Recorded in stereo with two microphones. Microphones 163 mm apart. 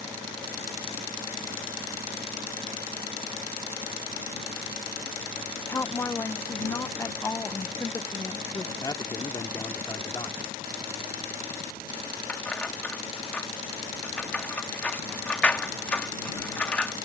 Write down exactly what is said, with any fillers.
Count Marlanx is not at all in sympathy with Abigail, then John decides to die.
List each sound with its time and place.
5.7 s a woman speaking: 15° left (ahead or behind)
8.8 s a man speaking: 25° left (ahead or behind)
12.3 s keys jangling: 10° left (ahead or behind)